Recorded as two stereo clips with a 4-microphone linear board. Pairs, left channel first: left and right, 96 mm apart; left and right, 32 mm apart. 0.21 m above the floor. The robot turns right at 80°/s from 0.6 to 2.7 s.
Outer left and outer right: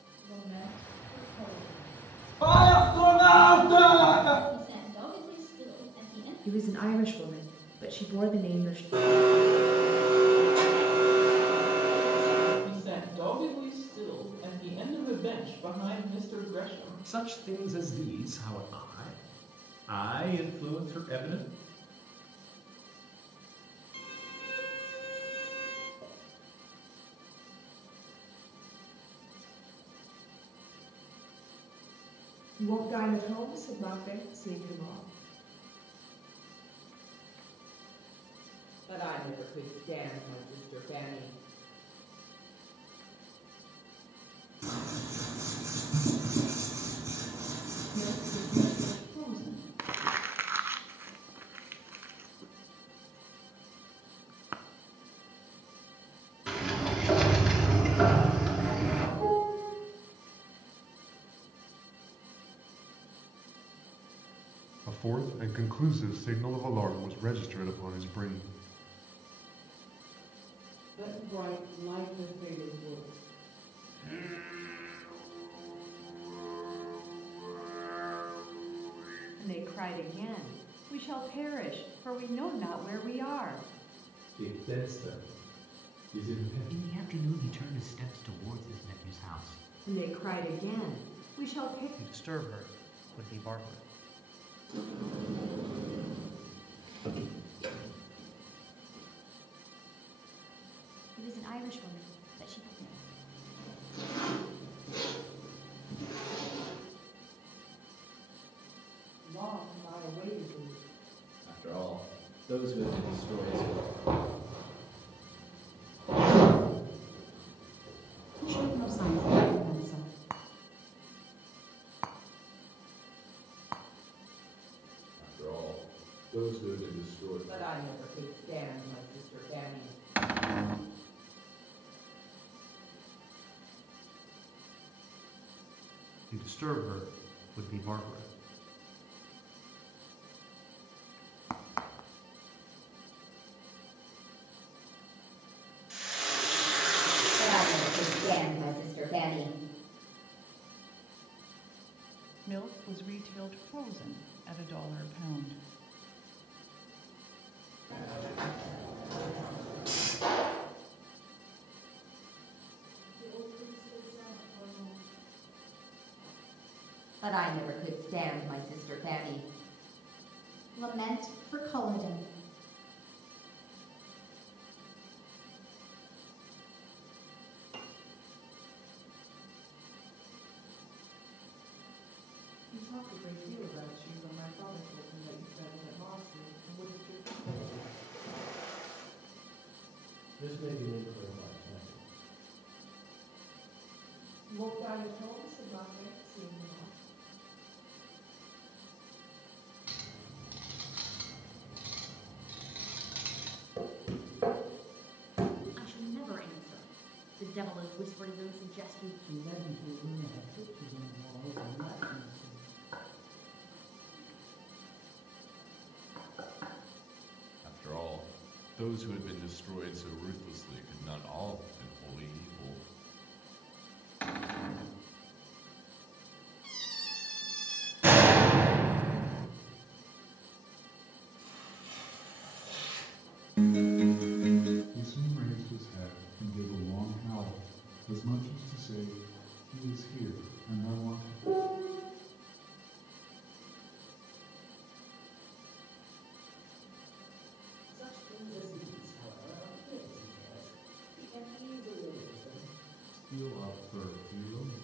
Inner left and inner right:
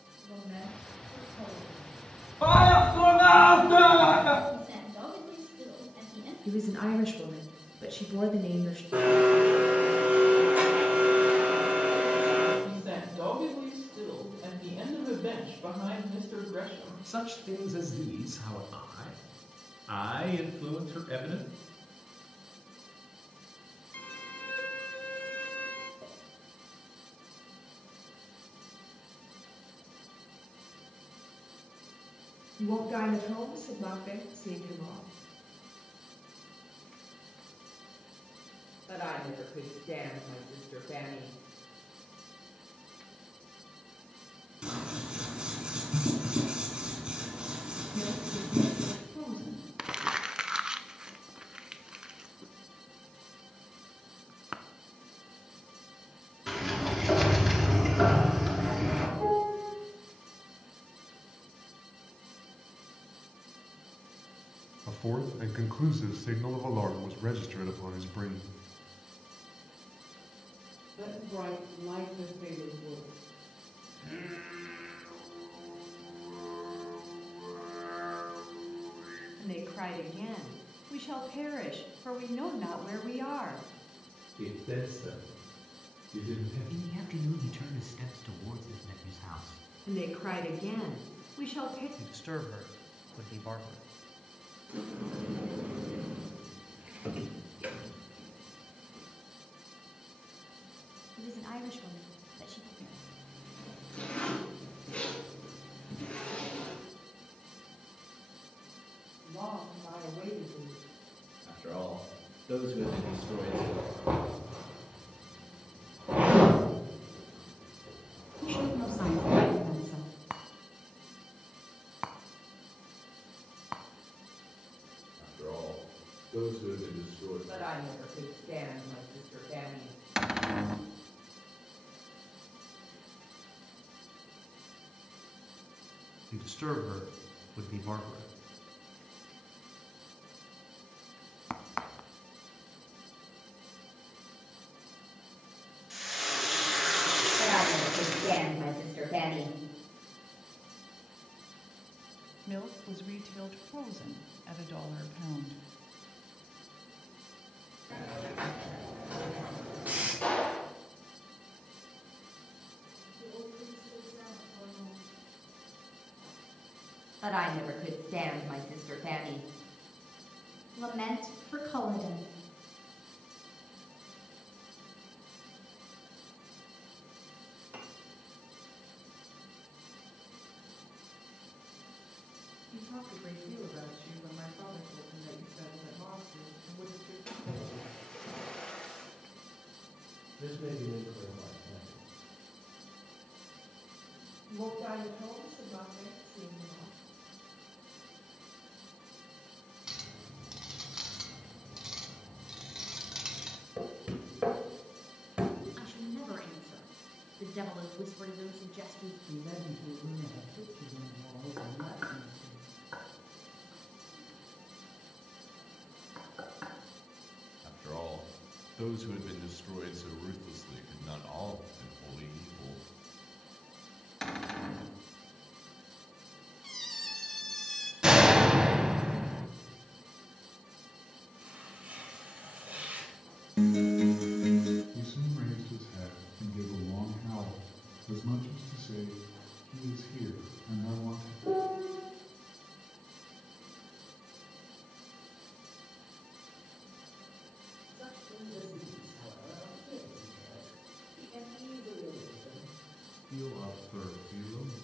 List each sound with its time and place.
0.2 s a woman speaking: 70° right, 5 m; by 2.0 s 40° left, 5 m
2.4 s a scream: 50° left (ahead or behind), 1.6 m; by 4.4 s 55° left (ahead or behind), 1.6 m
4.5 s a woman speaking: 75° right (ahead or behind), 4 m
6.5 s a woman speaking: 10° left (ahead or behind), 3 m
8.9 s a blender: 80° right, 7 m
12.6 s a woman speaking: 75° right (ahead or behind), 6.5 m
17.1 s a man speaking: 5° right (ahead or behind), 2 m
18.7 s a man speaking: 30° right (ahead or behind), 2.5 m
23.9 s a violin: 85° left, 0.6 m
26.0 s a clink: 80° right, 7 m
32.6 s a woman speaking: 35° left (ahead or behind), 3 m
38.9 s a woman speaking: 75° left (ahead or behind), 4 m
44.6 s scissors: 35° right (ahead or behind), 2.5 m
47.9 s a woman speaking: 65° left (ahead or behind), 3.5 m
49.8 s crumpling: 25° right (ahead or behind), 0.7 m
56.5 s a sliding door: 5° right (ahead or behind), 3 m
59.2 s a piano: 45° right (ahead or behind), 1.9 m
64.9 s a man speaking: 10° right (ahead or behind), 1.2 m
71.0 s a woman speaking: 65° right (ahead or behind), 5 m
73.9 s singing: 10° right (ahead or behind), 1.8 m
79.4 s a woman speaking: 15° left (ahead or behind), 1.8 m
84.4 s a man speaking: 75° right (ahead or behind), 5 m
86.7 s a man speaking: 5° right (ahead or behind), 2 m
89.9 s a woman speaking: 40° left (ahead or behind), 2.5 m
92.0 s a man speaking: 5° left (ahead or behind), 1.0 m
94.7 s a sliding door: 60° right (ahead or behind), 1.3 m
101.2 s a woman speaking: centre (ahead or behind), 1.3 m
102.8 s a zipper: 50° left (ahead or behind), 3.5 m
109.2 s a woman speaking: 75° right (ahead or behind), 5 m
111.5 s a man speaking: 50° right (ahead or behind), 3.5 m
112.8 s a zipper: 75° right (ahead or behind), 6 m
118.4 s a woman speaking: 50° left (ahead or behind), 2.5 m
120.3 s a chime: 30° right (ahead or behind), 0.7 m
125.2 s a man speaking: 80° right, 8 m
127.5 s a woman speaking: 75° right (ahead or behind), 5 m
130.2 s a cupboard door: 20° right (ahead or behind), 0.6 m
136.3 s a man speaking: 20° right (ahead or behind), 1.8 m
141.5 s a crack: 40° left (ahead or behind), 0.7 m
145.9 s frying: 5° right (ahead or behind), 2 m
147.4 s a woman speaking: 75° right (ahead or behind), 5 m
152.5 s a woman speaking: 10° left (ahead or behind), 1.0 m
157.9 s a hiss: 80° right, 6 m
160.2 s a clap: 60° left (ahead or behind), 4.5 m
163.2 s a woman speaking: 60° right (ahead or behind), 2.5 m
167.2 s a woman speaking: 45° right (ahead or behind), 2.5 m
170.8 s a woman speaking: 45° left (ahead or behind), 2.5 m
177.7 s a piano: 90° right, 1.5 m
182.7 s a woman speaking: 60° right (ahead or behind), 3.5 m
187.3 s a splash: 30° left (ahead or behind), 3 m
190.4 s a man speaking: 70° right (ahead or behind), 6.5 m
194.5 s a woman speaking: 75° right (ahead or behind), 7 m
199.9 s a clink: 20° right (ahead or behind), 1.3 m
203.8 s knocking: 45° right (ahead or behind), 2.5 m
205.8 s a woman speaking: 10° right (ahead or behind), 2.5 m
209.2 s a woman speaking: 65° right (ahead or behind), 6.5 m
211.6 s knocking: 65° right (ahead or behind), 2 m
217.6 s a man speaking: 5° right (ahead or behind), 1.0 m
224.2 s a cupboard door: 15° left (ahead or behind), 1.5 m
226.6 s a squeak: 10° left (ahead or behind), 1.3 m
228.0 s a door slam: 25° right (ahead or behind), 1.0 m
231.4 s tearing paper: 70° right (ahead or behind), 6.5 m
233.6 s a guitar: 15° right (ahead or behind), 0.6 m
234.9 s a man speaking: 40° left (ahead or behind), 1.9 m
241.4 s a piano: 80° right, 3 m
247.9 s a man speaking: 70° right (ahead or behind), 6.5 m
253.1 s a man speaking: 50° left (ahead or behind), 3 m